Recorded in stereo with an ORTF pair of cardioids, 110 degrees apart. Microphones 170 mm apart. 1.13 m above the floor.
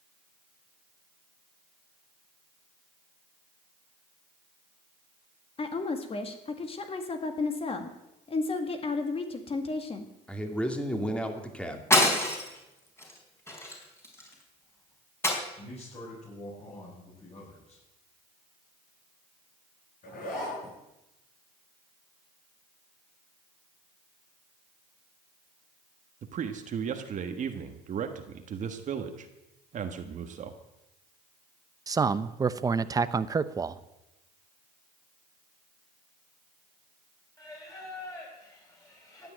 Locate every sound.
5.6 s a woman speaking: 35° left, 1.8 m
10.3 s a man speaking: 5° left, 2.5 m
11.9 s breaking glass: 15° left, 4.5 m
15.6 s a man speaking: 35° left, 8 m
20.0 s a zipper: 55° left, 9 m
26.2 s a man speaking: 45° right, 1.4 m
31.9 s a man speaking: 20° right, 0.8 m
37.4 s singing: 20° left, 5.5 m